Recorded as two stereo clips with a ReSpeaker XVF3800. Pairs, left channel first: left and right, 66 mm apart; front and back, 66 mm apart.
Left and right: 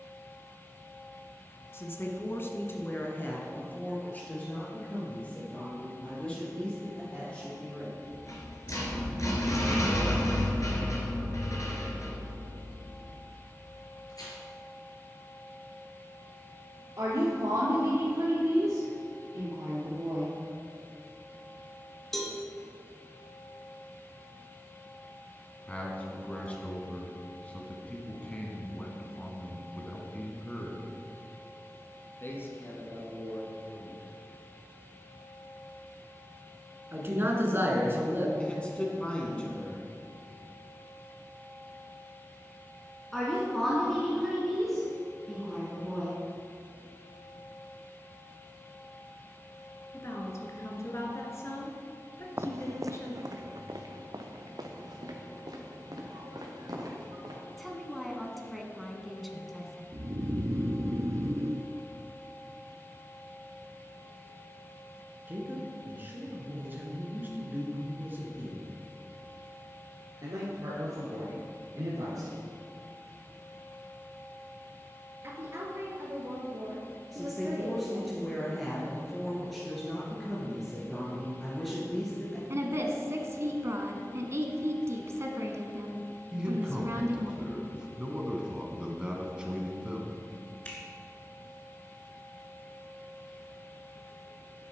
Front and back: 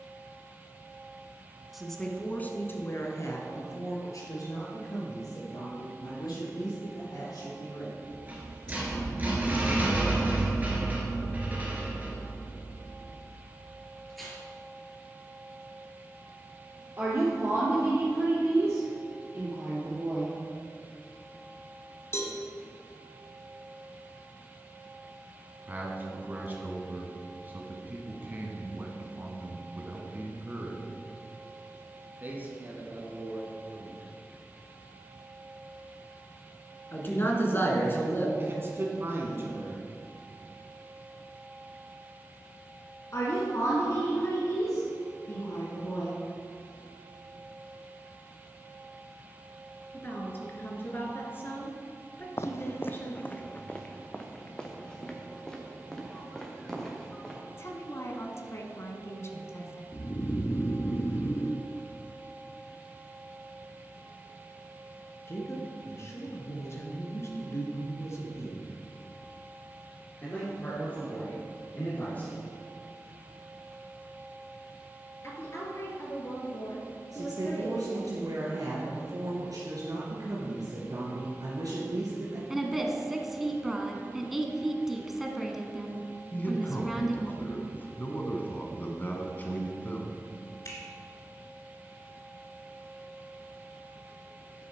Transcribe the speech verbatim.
Since they force me to wear a hat in a form which does not become me, said Donald, I wish at least that the hat should be red. Are you fond of eating honeybees? Inquired the boy. Paths were grassed over so that people came and went upon them without being heard. Faiths gathered round the Lord and wept. I do not desire to live. We had stood by each other. Are you fond of eating honeybees? Inquired the boy. The balance would come to about that sum, but keep it as children. Tell me why I ought to break my engagement, I said. Jacob, be sure of Walter, he used to do when he was a baby. I might part with the boy and advise him. At the outbreak of the World War, since they forced me to wear a hat in a form which does not become me, said Donald, I wish at least that the... An abyss six feet broad and eight feet deep separated them he from the surrounding world. With no other thought than that of joining them.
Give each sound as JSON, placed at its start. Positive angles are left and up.
{"t": 1.7, "sound": "a woman speaking", "azimuth_deg": 95, "distance_m": 1.2}
{"t": 8.0, "sound": "a rattle", "azimuth_deg": 115, "distance_m": 2.5}
{"t": 14.1, "sound": "tearing paper", "azimuth_deg": 85, "distance_m": 4.0}
{"t": 17.0, "sound": "a woman speaking", "azimuth_deg": -125, "distance_m": 3.5}
{"t": 22.1, "sound": "a cowbell", "azimuth_deg": 5, "distance_m": 1.6}
{"t": 25.7, "sound": "a man speaking", "azimuth_deg": 140, "distance_m": 1.8}
{"t": 32.2, "sound": "a man speaking", "azimuth_deg": 130, "distance_m": 1.9}
{"t": 36.9, "sound": "a man speaking", "azimuth_deg": -45, "distance_m": 2.0}
{"t": 38.4, "sound": "a man speaking", "azimuth_deg": 155, "distance_m": 2.0}
{"t": 43.1, "sound": "a woman speaking", "azimuth_deg": 5, "distance_m": 2.0}
{"t": 49.9, "sound": "a woman speaking", "azimuth_deg": 50, "distance_m": 2.0}
{"t": 52.4, "sound": "footsteps", "azimuth_deg": -40, "distance_m": 0.5}
{"t": 57.6, "sound": "a woman speaking", "azimuth_deg": 0, "distance_m": 1.3}
{"t": 59.9, "sound": "snoring", "azimuth_deg": -50, "distance_m": 0.6}
{"t": 65.3, "sound": "a man speaking", "azimuth_deg": -35, "distance_m": 2.0}
{"t": 70.2, "sound": "a man speaking", "azimuth_deg": -60, "distance_m": 3.0}
{"t": 75.2, "sound": "a woman speaking", "azimuth_deg": -45, "distance_m": 3.0}
{"t": 77.1, "sound": "a woman speaking", "azimuth_deg": 175, "distance_m": 2.5}
{"t": 82.5, "sound": "a woman speaking", "azimuth_deg": -95, "distance_m": 1.4}
{"t": 86.3, "sound": "a man speaking", "azimuth_deg": -30, "distance_m": 1.4}
{"t": 90.7, "sound": "a finger snap", "azimuth_deg": 25, "distance_m": 2.0}